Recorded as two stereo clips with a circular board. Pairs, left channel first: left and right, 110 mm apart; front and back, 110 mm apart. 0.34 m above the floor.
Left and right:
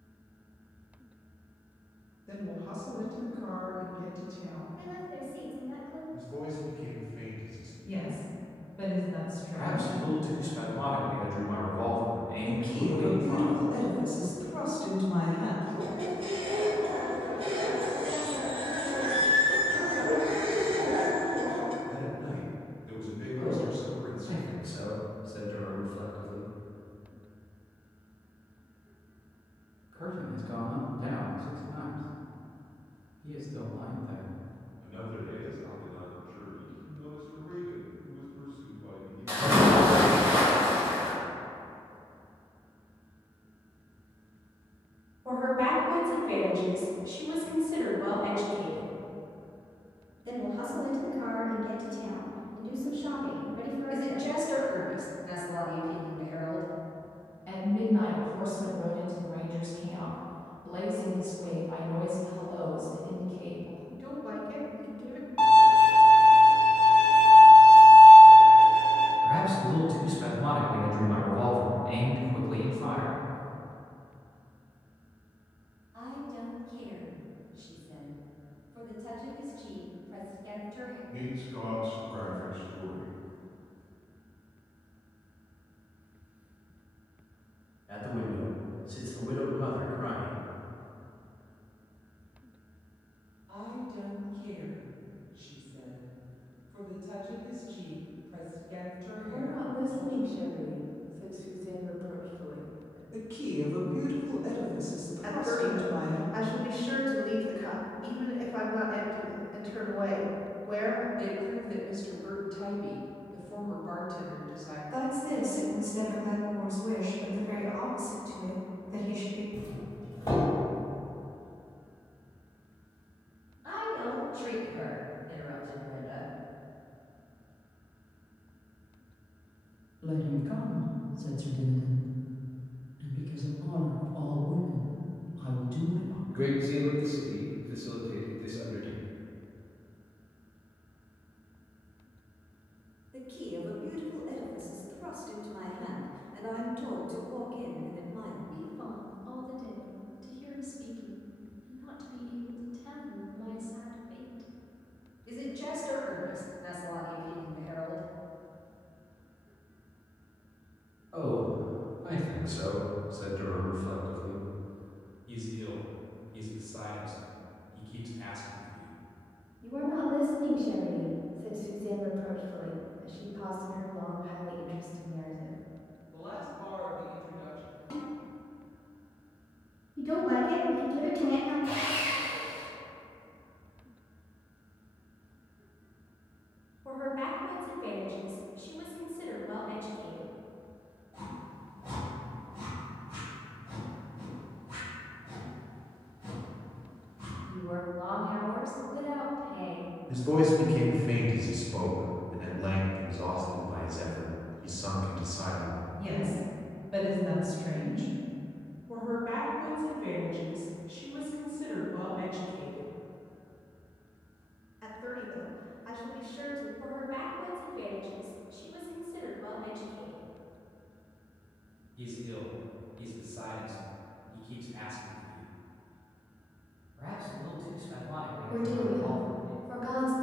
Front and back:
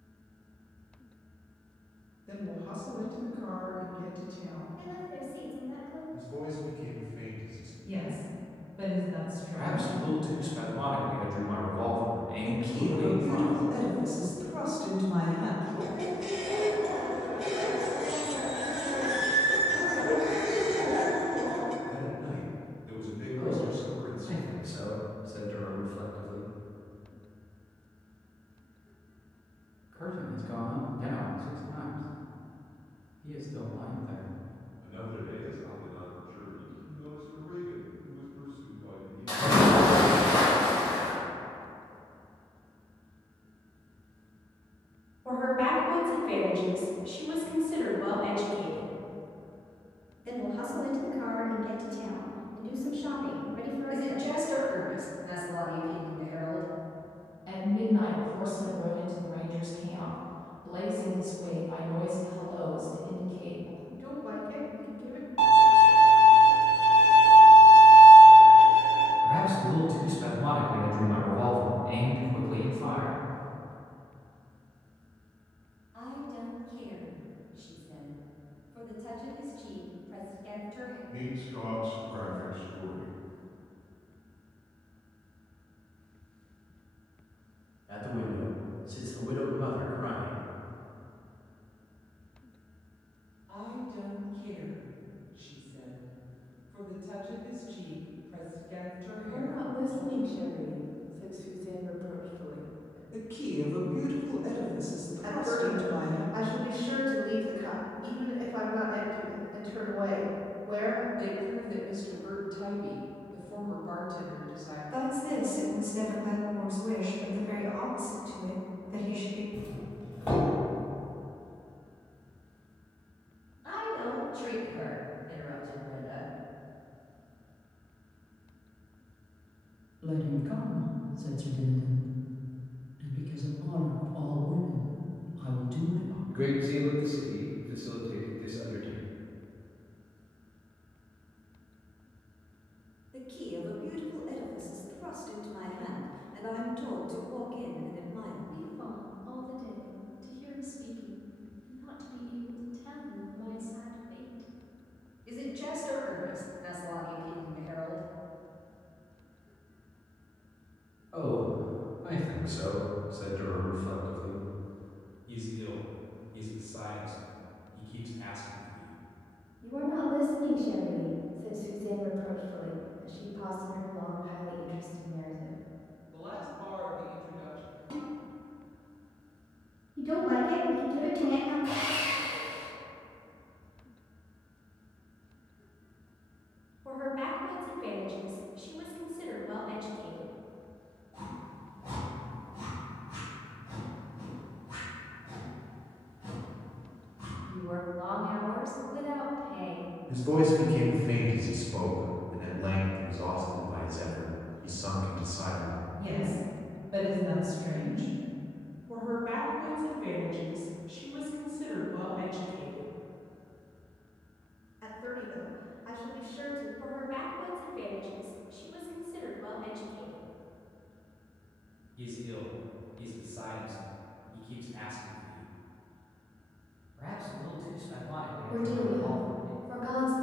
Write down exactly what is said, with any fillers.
Then we'll hustle into the car and get to town. They left their seats in that close. His voice became faint as he said, "Yes, but isn't that strange? Perhaps a little too spasmodically I drew my revolver, aimed clearly in front. Edifice is thrust into my hand. And at night, there was a big oyster supper in sight. I think so," said Durham reflectively. Curtin has gone up and down six times. He is still lying there. Another day as on another journey, he noticed a raven who was pursued by the eagle. For her backwoods advantages, she was considered well educated. Then we'll hustle into the car and get to town and do some shopping, ready for Is it jest or earnest? That's Lottie opinion to Harold. At midnight, a horseman rode into the Rangers' camp, blazing his way by noisy hellos to indicate, "You don't like it? You can do it." Perhaps a little too spasmodically I drew my revolver, aimed quickly and fired. "I don't care," she said, for the touch of his cheek pressed against her head. Meet Scott's graphic story. At the window sits the widowed mother crying. "I don't care," she said, for the touch of his cheek pressed against her hair. "You're not listening, Sherry," said Suzanne reproachfully. "The key of a beautiful edifice is thrust into my hand. I shall be sure to leave the cup, even if I'm not empty, and turn away. Where?" They proved that Mister Bert Tybee, the former bartender, desired. That's this. It was never Glenmore's wish, but the very opposite to it, that he should be. "I don't treat her," interrupted Brenda. "Let him come," said Sir Dinadan, "and because of honor of all women, I will do my part." Great zeal of the city facilitated this undertaking. "The key of a beautiful edifice is thrust into my hand, and I am told to walk in and admire. We fought all the day to hear him speaking, and not to be able to tell him my sad fate." "Is it jest or earnest?" asked Lottie opinion to Harold. "Oh, I think so," said Durham reflectively. "He's ill. He's beside himself. He keeps asking for you." "You are not listening, Sherry," said Suzanne reproachfully, as she paused in her long, highly interesting narrative. The last bar of the introduction. "You don't like it? You can give it to me." For her backwoods advantages, she was considered well educated. You work long hours without pay. His voice became faint as he spoke, and at length, exhausted by his effort, he sunk into silence. "Yes, but isn't that strange?" For her backwoods advantages, she was considered well educated. At thirty, though, I shall be sure to. For her backwoods advantages, she was considered well educated. "He's ill. He's beside himself. He keeps asking for you." Perhaps a little too spasmodic. "We're doing it. For God's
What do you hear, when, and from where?
2.3 s a woman speaking: 55° left, 1.0 m
4.8 s a woman speaking: 40° right, 1.5 m
6.1 s a man speaking: 25° left, 0.9 m
7.8 s a woman speaking: 140° left, 0.9 m
9.5 s a man speaking: 100° left, 1.0 m
12.4 s a woman speaking: 85° left, 1.8 m
15.6 s a squeak: 95° right, 0.6 m
21.9 s a man speaking: 120° left, 1.7 m
23.4 s a man speaking: 75° left, 1.2 m
29.9 s a man speaking: 65° right, 1.6 m
34.8 s a man speaking: 15° right, 1.9 m
39.3 s a splash: 30° right, 1.0 m
45.2 s a woman speaking: 70° right, 1.7 m
50.2 s a woman speaking: 70° right, 1.7 m
53.9 s a woman speaking: 125° left, 1.5 m
57.5 s a woman speaking: 25° left, 1.4 m
63.9 s a woman speaking: 20° left, 0.8 m
65.4 s a violin: 15° left, 0.8 m
69.2 s a man speaking: 5° right, 2.0 m
75.9 s a woman speaking: 55° right, 1.9 m
81.1 s a man speaking: 15° right, 1.6 m
87.9 s a man speaking: 20° left, 1.4 m
93.5 s a woman speaking: 60° right, 1.3 m
99.2 s a woman speaking: 50° right, 0.9 m
103.1 s a woman speaking: 50° right, 1.2 m
105.2 s a woman speaking: 175° left, 1.1 m
111.2 s a woman speaking: 10° left, 1.0 m
114.9 s a woman speaking: 110° right, 1.5 m
119.5 s a doorbell: 70° left, 1.7 m
123.6 s a woman speaking: 35° right, 1.9 m
130.0 s a woman speaking: 100° left, 1.2 m
136.3 s a man speaking: 125° right, 0.9 m
143.1 s a woman speaking: 60° right, 0.8 m
148.5 s a woman speaking: 5° right, 1.5 m
155.3 s a woman speaking: 105° left, 1.2 m
161.1 s a man speaking: 55° right, 1.9 m
165.3 s a man speaking: 5° left, 0.9 m
169.6 s a woman speaking: 15° right, 1.5 m
176.1 s a woman speaking: 110° left, 1.1 m
177.9 s a snare drum: 145° left, 1.3 m
180.0 s a woman speaking: 45° left, 1.5 m
181.6 s sawing: 70° right, 1.7 m
186.8 s a woman speaking: 115° left, 0.8 m
191.1 s a whoosh: 35° right, 1.8 m
197.5 s a woman speaking: 80° left, 1.1 m
200.1 s a man speaking: 165° right, 0.9 m
205.9 s a woman speaking: 175° right, 1.1 m
208.9 s a woman speaking: 80° left, 1.4 m
214.8 s a woman speaking: 20° left, 0.9 m
216.8 s a woman speaking: 80° right, 1.6 m
222.0 s a man speaking: 55° right, 1.7 m
227.0 s a man speaking: 95° right, 1.0 m
228.5 s a woman speaking: 170° right, 1.1 m